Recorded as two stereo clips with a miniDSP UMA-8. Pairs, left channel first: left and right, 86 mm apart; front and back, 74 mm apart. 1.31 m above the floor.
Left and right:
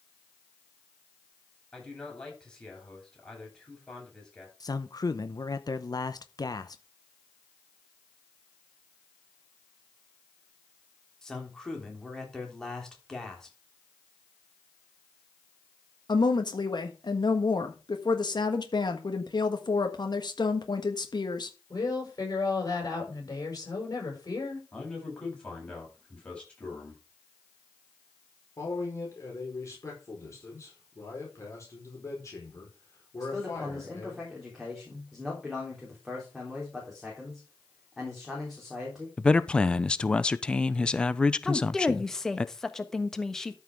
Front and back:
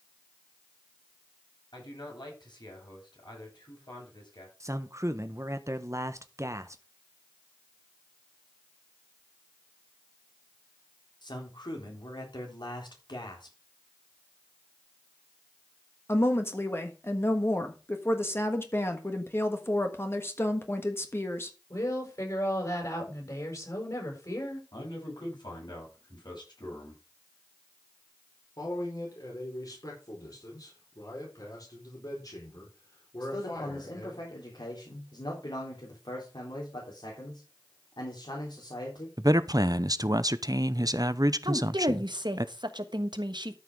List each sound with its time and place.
1.7 s a man speaking: 10° left, 9 m
4.6 s a man speaking: 130° left, 0.7 m
11.2 s a man speaking: 5° left, 3.5 m
16.1 s a woman speaking: 55° left, 1.4 m
21.7 s a woman speaking: 40° left, 7 m
24.7 s a man speaking: 15° left, 7 m
28.6 s a man speaking: 35° left, 4.5 m
33.2 s a man speaking: straight ahead, 3.5 m
39.2 s a man speaking: 165° left, 0.7 m
41.5 s a woman speaking: 175° left, 1.2 m